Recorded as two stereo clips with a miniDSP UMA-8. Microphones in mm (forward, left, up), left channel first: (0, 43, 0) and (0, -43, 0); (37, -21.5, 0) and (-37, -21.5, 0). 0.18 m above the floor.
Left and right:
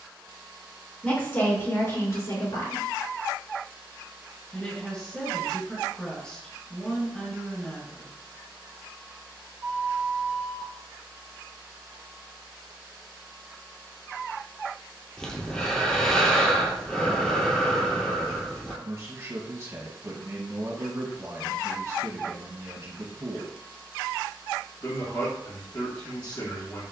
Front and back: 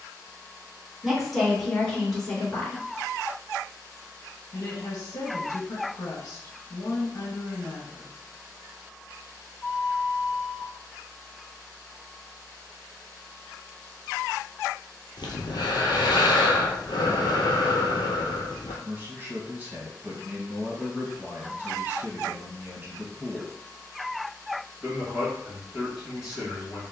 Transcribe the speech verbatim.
Next day Pierre came to say goodbye. And it has seven different crusts, one under another. Mercer shook his head, but made no other reply until he stood again on the edge of the pool. Then the hut and thirteen sinners went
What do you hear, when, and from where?
1.0 s a woman speaking: 100° left, 1.5 m; by 2.8 s 75° left, 2.5 m
4.5 s a woman speaking: 20° left, 1.5 m
9.6 s a flute: 50° right, 0.5 m
15.2 s breathing: 10° left, 0.8 m
18.8 s a man speaking: 125° right, 1.4 m
24.8 s a man speaking: 100° left, 1.7 m